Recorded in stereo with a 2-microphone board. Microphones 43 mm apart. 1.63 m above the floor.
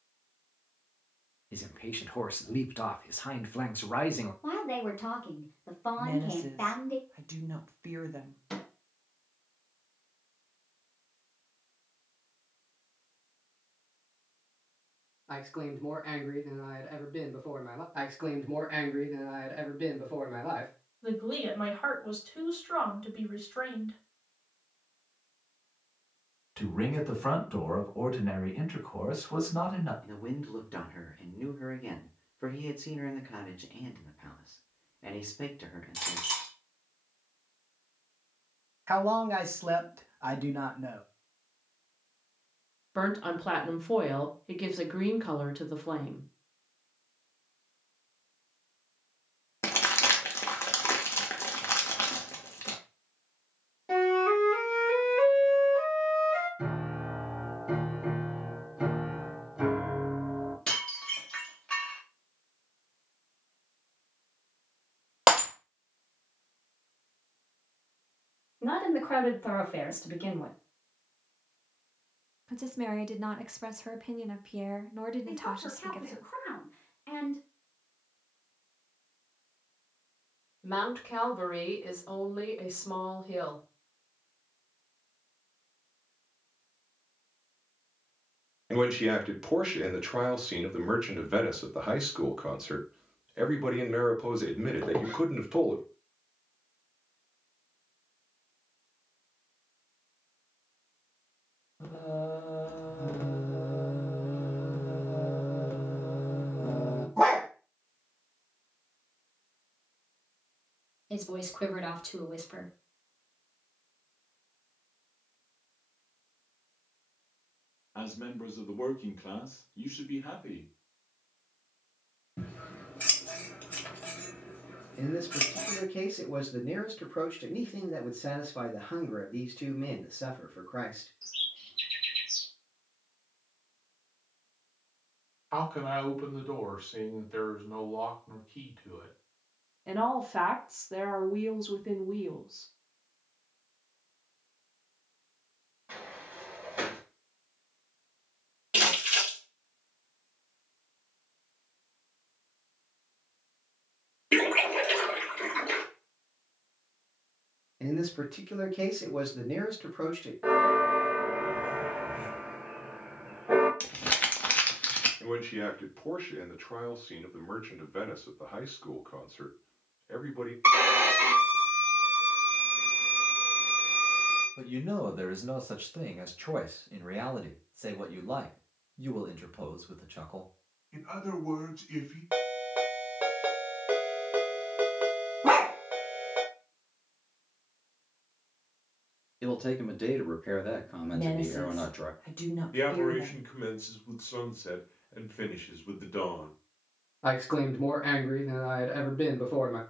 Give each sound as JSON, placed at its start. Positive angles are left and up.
{"t": 1.5, "sound": "a man speaking", "side_deg": 50, "distance_m": 0.5}
{"t": 4.4, "sound": "a woman speaking", "side_deg": 65, "distance_m": 1.0}
{"t": 6.0, "sound": "a woman speaking", "side_deg": -80, "distance_m": 0.5}
{"t": 8.5, "sound": "a microwave", "side_deg": 10, "distance_m": 0.6}
{"t": 15.3, "sound": "a man speaking", "side_deg": 25, "distance_m": 1.8}
{"t": 17.9, "sound": "a man speaking", "side_deg": -25, "distance_m": 1.5}
{"t": 21.0, "sound": "a woman speaking", "side_deg": 10, "distance_m": 2.0}
{"t": 26.6, "sound": "a man speaking", "side_deg": 10, "distance_m": 2.0}
{"t": 30.0, "sound": "a man speaking", "side_deg": 40, "distance_m": 0.7}
{"t": 35.9, "sound": "a clink", "side_deg": 15, "distance_m": 1.3}
{"t": 38.9, "sound": "a man speaking", "side_deg": -70, "distance_m": 0.6}
{"t": 43.0, "sound": "a woman speaking", "side_deg": 0, "distance_m": 0.8}
{"t": 49.6, "sound": "crumpling", "side_deg": 85, "distance_m": 0.6}
{"t": 53.9, "sound": "a flute", "side_deg": 10, "distance_m": 1.1}
{"t": 56.6, "sound": "a piano", "side_deg": -15, "distance_m": 0.7}
{"t": 60.7, "sound": "dishes clattering", "side_deg": 20, "distance_m": 1.0}
{"t": 65.3, "sound": "breaking glass", "side_deg": -15, "distance_m": 2.0}
{"t": 68.6, "sound": "a woman speaking", "side_deg": 55, "distance_m": 1.5}
{"t": 72.5, "sound": "a woman speaking", "side_deg": -15, "distance_m": 0.5}
{"t": 75.3, "sound": "a woman speaking", "side_deg": 55, "distance_m": 1.3}
{"t": 80.6, "sound": "a woman speaking", "side_deg": 60, "distance_m": 1.5}
{"t": 88.7, "sound": "a man speaking", "side_deg": -15, "distance_m": 0.9}
{"t": 94.8, "sound": "a squeak", "side_deg": -30, "distance_m": 0.7}
{"t": 101.8, "sound": "singing", "side_deg": 70, "distance_m": 0.7}
{"t": 107.2, "sound": "a dog barking", "side_deg": 10, "distance_m": 1.8}
{"t": 111.1, "sound": "a woman speaking", "side_deg": 0, "distance_m": 1.4}
{"t": 118.0, "sound": "a man speaking", "side_deg": 70, "distance_m": 1.0}
{"t": 122.4, "sound": "scissors", "side_deg": 40, "distance_m": 0.8}
{"t": 125.0, "sound": "a man speaking", "side_deg": 30, "distance_m": 0.9}
{"t": 131.2, "sound": "a bird", "side_deg": 10, "distance_m": 1.8}
{"t": 135.5, "sound": "a man speaking", "side_deg": 5, "distance_m": 1.7}
{"t": 139.9, "sound": "a woman speaking", "side_deg": -5, "distance_m": 0.5}
{"t": 145.9, "sound": "a sliding door", "side_deg": -35, "distance_m": 1.5}
{"t": 148.7, "sound": "crumpling", "side_deg": -25, "distance_m": 1.5}
{"t": 154.3, "sound": "a splash", "side_deg": 35, "distance_m": 1.3}
{"t": 157.8, "sound": "a man speaking", "side_deg": 0, "distance_m": 0.8}
{"t": 160.4, "sound": "a bell", "side_deg": -30, "distance_m": 0.8}
{"t": 163.8, "sound": "crumpling", "side_deg": 35, "distance_m": 0.5}
{"t": 165.2, "sound": "a man speaking", "side_deg": 45, "distance_m": 1.2}
{"t": 170.6, "sound": "a violin", "side_deg": -55, "distance_m": 0.7}
{"t": 174.6, "sound": "a man speaking", "side_deg": -50, "distance_m": 0.9}
{"t": 180.9, "sound": "a man speaking", "side_deg": 10, "distance_m": 2.0}
{"t": 182.3, "sound": "a ringtone", "side_deg": -40, "distance_m": 0.7}
{"t": 185.4, "sound": "a dog barking", "side_deg": -30, "distance_m": 1.7}
{"t": 189.4, "sound": "a man speaking", "side_deg": 20, "distance_m": 0.6}
{"t": 191.1, "sound": "a woman speaking", "side_deg": 50, "distance_m": 1.4}
{"t": 192.7, "sound": "a man speaking", "side_deg": 75, "distance_m": 0.9}
{"t": 197.2, "sound": "a man speaking", "side_deg": 50, "distance_m": 0.8}